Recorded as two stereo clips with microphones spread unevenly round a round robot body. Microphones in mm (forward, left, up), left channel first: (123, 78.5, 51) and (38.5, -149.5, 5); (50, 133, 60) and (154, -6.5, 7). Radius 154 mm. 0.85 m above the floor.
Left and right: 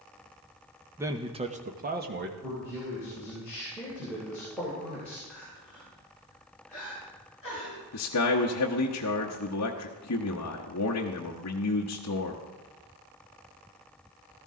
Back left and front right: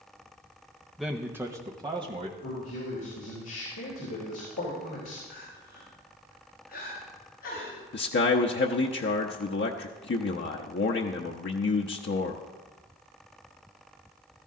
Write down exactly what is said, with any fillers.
Then he touched the plasmoid. The sky was heavily charged with electric cumuli, warning them of renewed storm.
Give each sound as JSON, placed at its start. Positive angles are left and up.
{"t": 1.0, "sound": "a man speaking", "azimuth_deg": -85, "distance_m": 0.8}
{"t": 2.4, "sound": "a man speaking", "azimuth_deg": 160, "distance_m": 3.0}
{"t": 5.3, "sound": "crying", "azimuth_deg": 160, "distance_m": 6.0}
{"t": 7.9, "sound": "a man speaking", "azimuth_deg": 105, "distance_m": 0.8}